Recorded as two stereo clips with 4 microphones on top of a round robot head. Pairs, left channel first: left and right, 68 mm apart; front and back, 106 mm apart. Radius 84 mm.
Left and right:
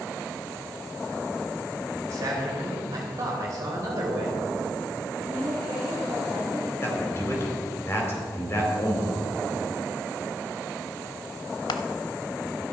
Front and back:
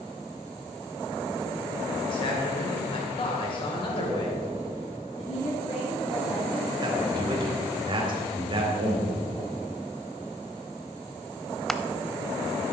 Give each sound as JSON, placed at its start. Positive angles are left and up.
{"t": 2.0, "sound": "a man speaking", "azimuth_deg": -40, "distance_m": 3.0}
{"t": 5.2, "sound": "a woman speaking", "azimuth_deg": -20, "distance_m": 2.5}
{"t": 6.8, "sound": "a man speaking", "azimuth_deg": 140, "distance_m": 3.5}
{"t": 11.7, "sound": "crushing", "azimuth_deg": 85, "distance_m": 0.5}